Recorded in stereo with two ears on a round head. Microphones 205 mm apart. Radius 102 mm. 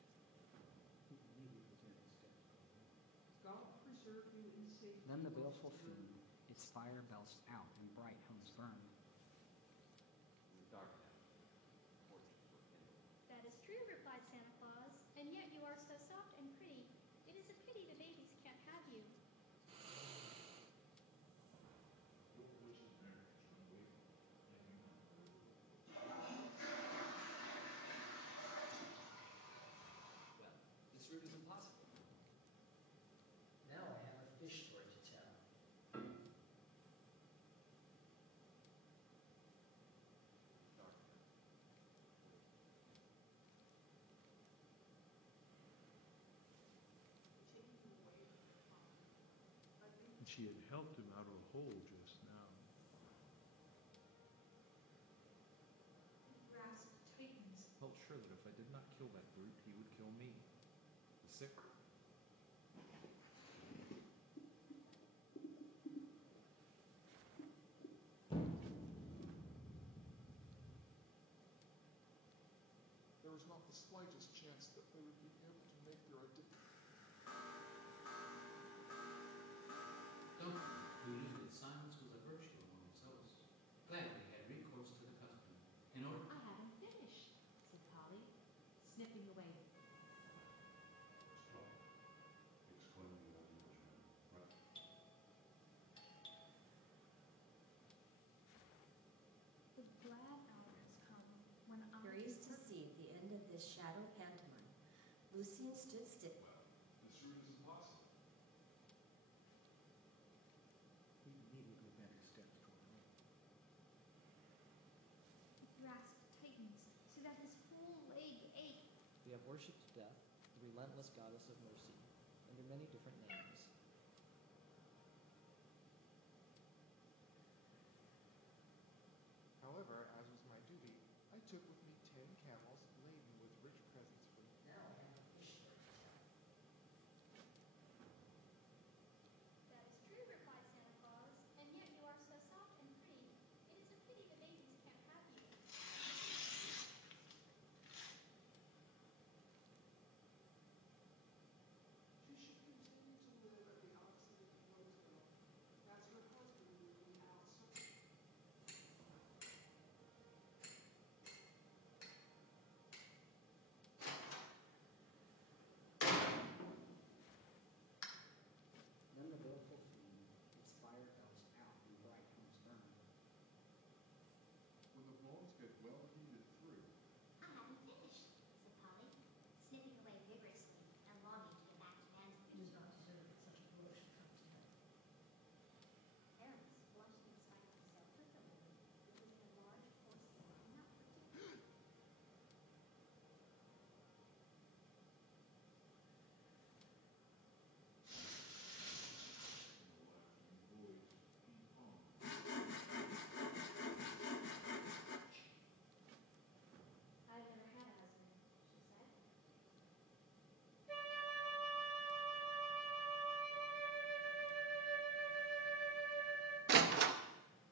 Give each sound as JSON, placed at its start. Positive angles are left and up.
{"t": 1.1, "sound": "a man speaking", "side_deg": 15, "distance_m": 0.5}
{"t": 3.4, "sound": "a woman speaking", "side_deg": 50, "distance_m": 1.9}
{"t": 5.0, "sound": "a man speaking", "side_deg": 85, "distance_m": 0.6}
{"t": 10.5, "sound": "a man speaking", "side_deg": 10, "distance_m": 1.3}
{"t": 13.3, "sound": "a woman speaking", "side_deg": 35, "distance_m": 0.9}
{"t": 19.7, "sound": "snoring", "side_deg": -25, "distance_m": 0.5}
{"t": 22.3, "sound": "a man speaking", "side_deg": 85, "distance_m": 5.0}
{"t": 25.9, "sound": "a toilet flushing", "side_deg": 70, "distance_m": 4.0}
{"t": 30.4, "sound": "a man speaking", "side_deg": 40, "distance_m": 1.4}
{"t": 33.6, "sound": "a man speaking", "side_deg": 65, "distance_m": 4.0}
{"t": 35.9, "sound": "a piano", "side_deg": 10, "distance_m": 1.6}
{"t": 40.5, "sound": "a man speaking", "side_deg": -25, "distance_m": 1.7}
{"t": 47.4, "sound": "a woman speaking", "side_deg": 60, "distance_m": 2.5}
{"t": 50.2, "sound": "a man speaking", "side_deg": 60, "distance_m": 0.6}
{"t": 56.3, "sound": "a woman speaking", "side_deg": 75, "distance_m": 3.5}
{"t": 57.8, "sound": "a man speaking", "side_deg": -50, "distance_m": 0.6}
{"t": 61.6, "sound": "footsteps", "side_deg": -25, "distance_m": 2.5}
{"t": 64.4, "sound": "boiling", "side_deg": 40, "distance_m": 0.8}
{"t": 68.3, "sound": "an explosion", "side_deg": 20, "distance_m": 0.6}
{"t": 73.2, "sound": "a woman speaking", "side_deg": 15, "distance_m": 1.1}
{"t": 76.5, "sound": "a chime", "side_deg": 65, "distance_m": 1.1}
{"t": 80.4, "sound": "a man speaking", "side_deg": 45, "distance_m": 4.0}
{"t": 86.3, "sound": "a woman speaking", "side_deg": 60, "distance_m": 0.9}
{"t": 89.7, "sound": "a flute", "side_deg": 40, "distance_m": 2.0}
{"t": 91.4, "sound": "a man speaking", "side_deg": -30, "distance_m": 3.0}
{"t": 94.5, "sound": "a doorbell", "side_deg": 25, "distance_m": 1.0}
{"t": 99.8, "sound": "a woman speaking", "side_deg": 50, "distance_m": 1.2}
{"t": 102.0, "sound": "a woman speaking", "side_deg": -55, "distance_m": 1.1}
{"t": 106.4, "sound": "a man speaking", "side_deg": 75, "distance_m": 1.6}
{"t": 111.2, "sound": "a man speaking", "side_deg": 10, "distance_m": 1.1}
{"t": 115.6, "sound": "a woman speaking", "side_deg": 65, "distance_m": 0.6}
{"t": 119.2, "sound": "a man speaking", "side_deg": -25, "distance_m": 0.5}
{"t": 123.3, "sound": "a cat meowing", "side_deg": 30, "distance_m": 0.7}
{"t": 129.6, "sound": "a man speaking", "side_deg": 25, "distance_m": 0.7}
{"t": 134.6, "sound": "a man speaking", "side_deg": 50, "distance_m": 2.5}
{"t": 139.7, "sound": "a woman speaking", "side_deg": 20, "distance_m": 2.0}
{"t": 145.4, "sound": "tearing paper", "side_deg": 55, "distance_m": 0.8}
{"t": 152.2, "sound": "a woman speaking", "side_deg": 25, "distance_m": 4.0}
{"t": 157.8, "sound": "hammering", "side_deg": 70, "distance_m": 3.5}
{"t": 164.0, "sound": "a door slam", "side_deg": 70, "distance_m": 1.8}
{"t": 169.1, "sound": "a man speaking", "side_deg": 40, "distance_m": 2.0}
{"t": 174.9, "sound": "a man speaking", "side_deg": -55, "distance_m": 1.7}
{"t": 177.4, "sound": "a woman speaking", "side_deg": 55, "distance_m": 2.5}
{"t": 182.5, "sound": "a woman speaking", "side_deg": 55, "distance_m": 4.0}
{"t": 186.4, "sound": "a woman speaking", "side_deg": 10, "distance_m": 2.5}
{"t": 191.3, "sound": "a gasp", "side_deg": 75, "distance_m": 0.5}
{"t": 198.1, "sound": "crumpling", "side_deg": 20, "distance_m": 3.5}
{"t": 199.8, "sound": "a man speaking", "side_deg": 45, "distance_m": 5.5}
{"t": 202.2, "sound": "sawing", "side_deg": 50, "distance_m": 0.7}
{"t": 205.3, "sound": "whispering", "side_deg": 70, "distance_m": 3.0}
{"t": 207.3, "sound": "a woman speaking", "side_deg": 35, "distance_m": 1.4}
{"t": 210.9, "sound": "a flute", "side_deg": 0, "distance_m": 1.3}
{"t": 216.7, "sound": "a door slam", "side_deg": -45, "distance_m": 0.7}